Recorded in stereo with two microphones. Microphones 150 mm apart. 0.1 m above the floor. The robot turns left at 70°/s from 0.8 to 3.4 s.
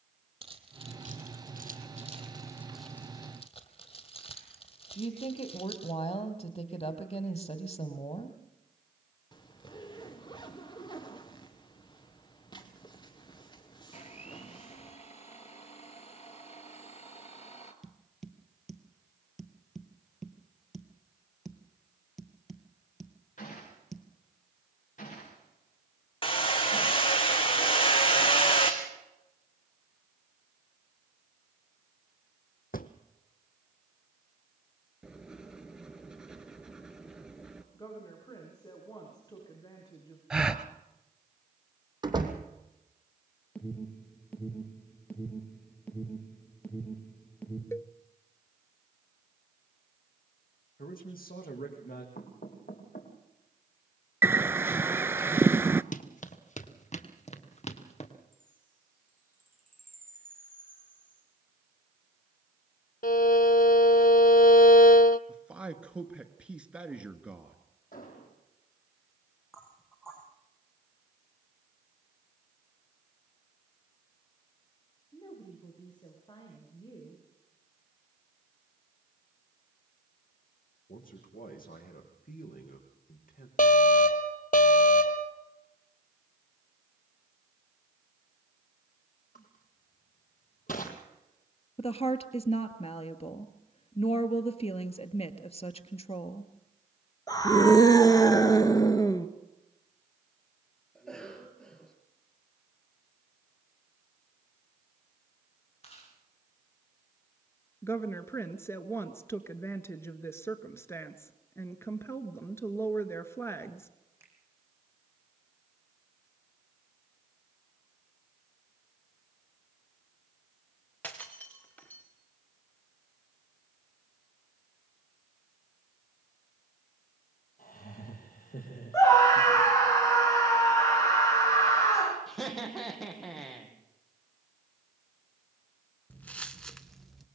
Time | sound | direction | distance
0.4 | keys jangling | 35° right (ahead or behind) | 2 m
4.9 | a woman speaking | 40° left (ahead or behind) | 3 m
9.3 | a zipper | 30° left (ahead or behind) | 2.5 m
13.9 | a blender | 45° left (ahead or behind) | 2 m
17.8 | tapping | centre (ahead or behind) | 1.9 m
23.4 | a gunshot | 60° left (ahead or behind) | 9.5 m
26.2 | hammering | 35° left (ahead or behind) | 3 m
32.7 | a drawer | 70° left (ahead or behind) | 1.2 m
35.0 | writing | 5° right (ahead or behind) | 1.7 m
37.7 | a woman speaking | 25° left (ahead or behind) | 9 m
40.3 | a gasp | 5° right (ahead or behind) | 1.3 m
42.0 | a door slam | 30° right (ahead or behind) | 3 m
43.5 | an alarm | 10° left (ahead or behind) | 3 m
47.7 | a cowbell | 20° left (ahead or behind) | 0.5 m
50.8 | a man speaking | 75° left (ahead or behind) | 5.5 m
52.1 | knocking | 75° left (ahead or behind) | 4.5 m
54.2 | a bird | 15° right (ahead or behind) | 0.5 m
55.9 | running footsteps | 60° left (ahead or behind) | 2.5 m
58.3 | a chime | 60° right (ahead or behind) | 9.5 m
63.0 | a violin | 75° left (ahead or behind) | 0.6 m
65.3 | a man speaking | 5° right (ahead or behind) | 1.7 m
67.9 | an explosion | 70° left (ahead or behind) | 5 m
69.5 | knocking | 5° left (ahead or behind) | 6 m
75.1 | a woman speaking | 30° left (ahead or behind) | 6.5 m
80.9 | a man speaking | 70° left (ahead or behind) | 6 m
83.6 | an alarm | 65° left (ahead or behind) | 1.9 m
89.3 | crushing | 65° left (ahead or behind) | 3 m
91.8 | a woman speaking | 45° left (ahead or behind) | 1.6 m
97.3 | a scream | 25° left (ahead or behind) | 1.8 m
101.0 | a cough | 5° left (ahead or behind) | 2.5 m
105.8 | chewing | 45° left (ahead or behind) | 9.5 m
107.8 | a woman speaking | 15° left (ahead or behind) | 1.8 m
114.2 | a finger snap | 15° right (ahead or behind) | 3.5 m
121.0 | breaking glass | 10° left (ahead or behind) | 4 m
127.6 | laughter | 65° left (ahead or behind) | 4.5 m
128.9 | a scream | 20° left (ahead or behind) | 8.5 m
132.3 | laughter | centre (ahead or behind) | 4.5 m
136.1 | footsteps | 10° left (ahead or behind) | 1.6 m